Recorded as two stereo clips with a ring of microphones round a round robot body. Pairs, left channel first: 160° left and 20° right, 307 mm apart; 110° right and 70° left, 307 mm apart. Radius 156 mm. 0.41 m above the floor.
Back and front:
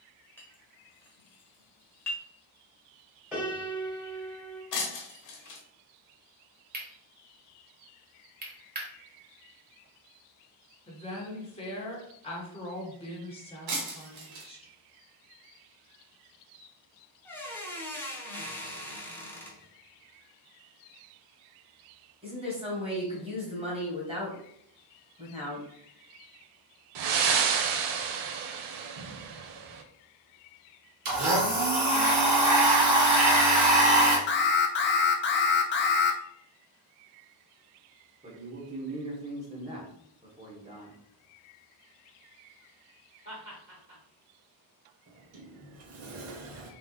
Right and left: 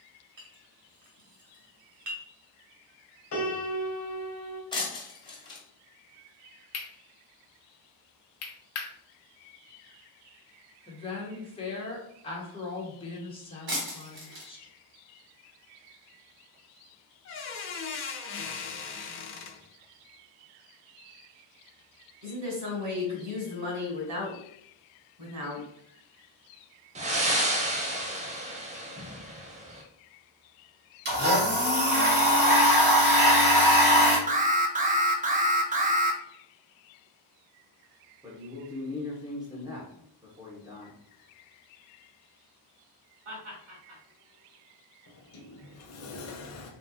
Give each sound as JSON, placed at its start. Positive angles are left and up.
{"t": 0.4, "sound": "a clink", "azimuth_deg": 75, "distance_m": 1.2}
{"t": 3.3, "sound": "a piano", "azimuth_deg": -110, "distance_m": 1.9}
{"t": 4.7, "sound": "breaking glass", "azimuth_deg": 175, "distance_m": 1.2}
{"t": 6.7, "sound": "cutlery clinking", "azimuth_deg": -80, "distance_m": 1.1}
{"t": 10.9, "sound": "a woman speaking", "azimuth_deg": -160, "distance_m": 1.2}
{"t": 13.7, "sound": "breaking glass", "azimuth_deg": 15, "distance_m": 1.3}
{"t": 17.2, "sound": "a squeak", "azimuth_deg": -125, "distance_m": 0.8}
{"t": 22.2, "sound": "a woman speaking", "azimuth_deg": 45, "distance_m": 1.9}
{"t": 26.9, "sound": "breathing", "azimuth_deg": 0, "distance_m": 0.6}
{"t": 31.1, "sound": "a blender", "azimuth_deg": 10, "distance_m": 1.9}
{"t": 34.3, "sound": "an alarm", "azimuth_deg": 120, "distance_m": 0.6}
{"t": 38.2, "sound": "a man speaking", "azimuth_deg": 10, "distance_m": 1.1}
{"t": 43.2, "sound": "laughter", "azimuth_deg": 30, "distance_m": 2.5}
{"t": 45.1, "sound": "a sliding door", "azimuth_deg": -70, "distance_m": 0.8}